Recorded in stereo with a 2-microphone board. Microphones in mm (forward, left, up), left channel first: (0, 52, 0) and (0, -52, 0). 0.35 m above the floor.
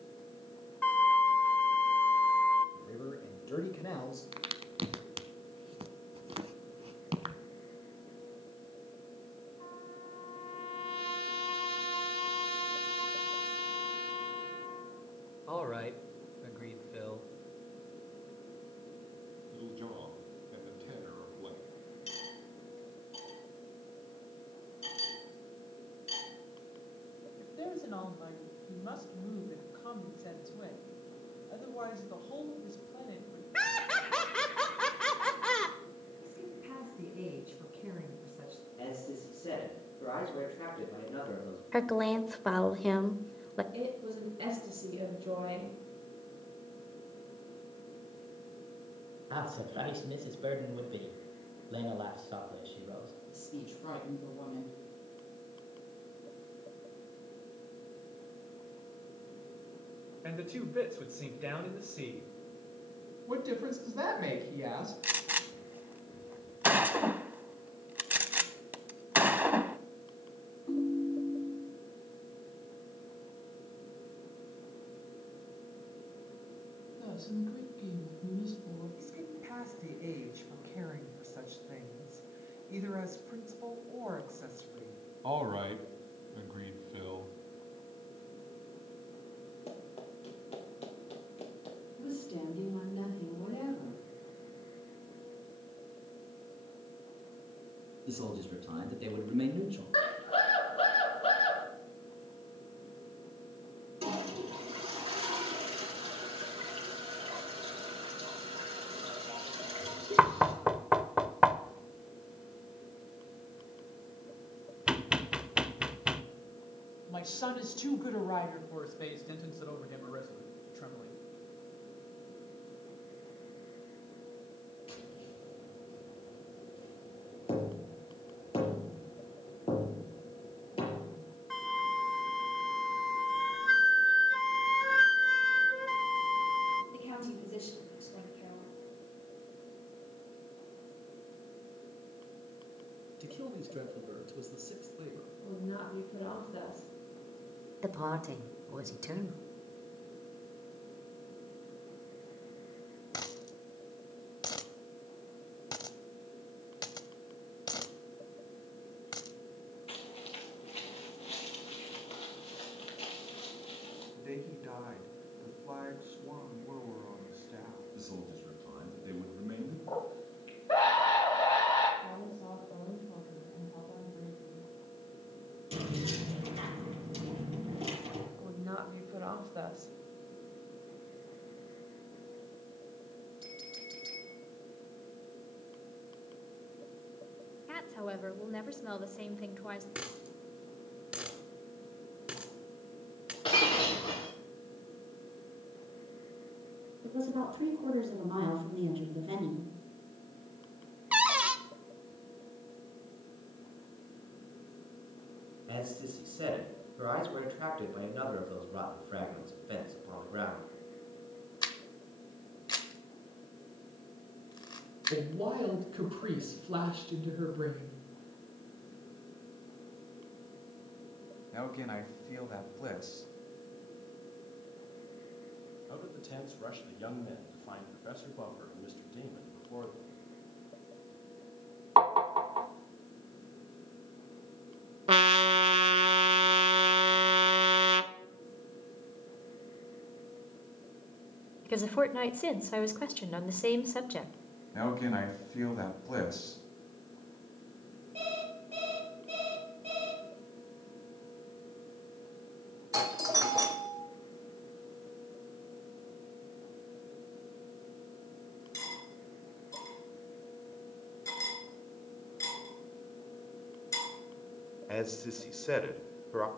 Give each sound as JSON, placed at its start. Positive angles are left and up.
{"t": 0.8, "sound": "a flute", "side_deg": 15, "distance_m": 0.8}
{"t": 2.8, "sound": "a man speaking", "side_deg": 35, "distance_m": 1.2}
{"t": 4.3, "sound": "a crack", "side_deg": -70, "distance_m": 0.6}
{"t": 9.6, "sound": "a trumpet", "side_deg": 65, "distance_m": 0.9}
{"t": 15.5, "sound": "a man speaking", "side_deg": 10, "distance_m": 1.0}
{"t": 19.5, "sound": "a man speaking", "side_deg": -65, "distance_m": 3.5}
{"t": 22.1, "sound": "cutlery clinking", "side_deg": 80, "distance_m": 2.5}
{"t": 27.4, "sound": "a woman speaking", "side_deg": 45, "distance_m": 1.9}
{"t": 33.5, "sound": "laughter", "side_deg": 10, "distance_m": 0.9}
{"t": 36.2, "sound": "a woman speaking", "side_deg": -20, "distance_m": 3.5}
{"t": 38.8, "sound": "a man speaking", "side_deg": 50, "distance_m": 5.0}
{"t": 41.7, "sound": "a woman speaking", "side_deg": 0, "distance_m": 0.9}
{"t": 43.7, "sound": "a woman speaking", "side_deg": -65, "distance_m": 5.0}
{"t": 49.3, "sound": "a man speaking", "side_deg": -60, "distance_m": 4.0}
{"t": 53.3, "sound": "a woman speaking", "side_deg": 70, "distance_m": 5.0}
{"t": 60.2, "sound": "a man speaking", "side_deg": -20, "distance_m": 1.6}
{"t": 63.3, "sound": "a woman speaking", "side_deg": -40, "distance_m": 3.0}
{"t": 65.0, "sound": "a gunshot", "side_deg": -20, "distance_m": 0.5}
{"t": 70.7, "sound": "a ringtone", "side_deg": 40, "distance_m": 2.5}
{"t": 77.0, "sound": "a woman speaking", "side_deg": 45, "distance_m": 3.0}
{"t": 79.0, "sound": "a woman speaking", "side_deg": -30, "distance_m": 2.0}
{"t": 85.2, "sound": "a man speaking", "side_deg": -60, "distance_m": 1.7}
{"t": 89.7, "sound": "running footsteps", "side_deg": 75, "distance_m": 3.5}
{"t": 92.0, "sound": "a woman speaking", "side_deg": 60, "distance_m": 6.5}
{"t": 98.1, "sound": "a man speaking", "side_deg": -70, "distance_m": 4.0}
{"t": 99.9, "sound": "a scream", "side_deg": 75, "distance_m": 5.5}
{"t": 104.0, "sound": "a toilet flushing", "side_deg": -75, "distance_m": 5.0}
{"t": 110.2, "sound": "knocking", "side_deg": -10, "distance_m": 0.5}
{"t": 117.1, "sound": "a woman speaking", "side_deg": 45, "distance_m": 1.7}
{"t": 118.7, "sound": "a man speaking", "side_deg": 40, "distance_m": 2.0}
{"t": 124.9, "sound": "tapping", "side_deg": 65, "distance_m": 5.5}
{"t": 131.5, "sound": "a flute", "side_deg": 0, "distance_m": 0.7}
{"t": 136.9, "sound": "a woman speaking", "side_deg": 80, "distance_m": 7.5}
{"t": 143.2, "sound": "a man speaking", "side_deg": -75, "distance_m": 3.5}
{"t": 145.4, "sound": "a woman speaking", "side_deg": 75, "distance_m": 5.5}
{"t": 147.8, "sound": "a woman speaking", "side_deg": -30, "distance_m": 1.0}
{"t": 153.1, "sound": "a dropped coin", "side_deg": 40, "distance_m": 0.6}
{"t": 159.9, "sound": "footsteps", "side_deg": 65, "distance_m": 2.0}
{"t": 164.2, "sound": "a woman speaking", "side_deg": -20, "distance_m": 2.5}
{"t": 167.9, "sound": "a man speaking", "side_deg": -40, "distance_m": 4.5}
{"t": 169.9, "sound": "a scream", "side_deg": 60, "distance_m": 2.5}
{"t": 172.0, "sound": "a woman speaking", "side_deg": 50, "distance_m": 2.5}
{"t": 175.7, "sound": "keys jangling", "side_deg": -80, "distance_m": 4.0}
{"t": 178.4, "sound": "a woman speaking", "side_deg": -45, "distance_m": 1.2}
{"t": 183.4, "sound": "a clink", "side_deg": -55, "distance_m": 6.0}
{"t": 187.7, "sound": "a woman speaking", "side_deg": 10, "distance_m": 0.9}
{"t": 189.9, "sound": "a dropped coin", "side_deg": -10, "distance_m": 1.9}
{"t": 193.4, "sound": "breaking glass", "side_deg": 60, "distance_m": 7.0}
{"t": 197.0, "sound": "a woman speaking", "side_deg": -70, "distance_m": 4.5}
{"t": 201.1, "sound": "a cupboard door", "side_deg": -15, "distance_m": 0.6}
{"t": 205.7, "sound": "a man speaking", "side_deg": -60, "distance_m": 4.0}
{"t": 211.6, "sound": "a camera shutter", "side_deg": 40, "distance_m": 1.0}
{"t": 215.1, "sound": "a woman speaking", "side_deg": -60, "distance_m": 5.0}
{"t": 221.5, "sound": "a man speaking", "side_deg": 40, "distance_m": 1.6}
{"t": 225.9, "sound": "a man speaking", "side_deg": 55, "distance_m": 2.5}
{"t": 232.0, "sound": "tapping", "side_deg": -65, "distance_m": 0.8}
{"t": 235.1, "sound": "a trumpet", "side_deg": -75, "distance_m": 0.6}
{"t": 241.7, "sound": "a woman speaking", "side_deg": 15, "distance_m": 0.8}
{"t": 244.7, "sound": "a man speaking", "side_deg": 35, "distance_m": 2.5}
{"t": 248.2, "sound": "an alarm clock", "side_deg": -80, "distance_m": 4.5}
{"t": 252.9, "sound": "a doorbell", "side_deg": -35, "distance_m": 1.6}
{"t": 258.7, "sound": "cutlery clinking", "side_deg": 30, "distance_m": 2.5}
{"t": 264.9, "sound": "a man speaking", "side_deg": 5, "distance_m": 1.2}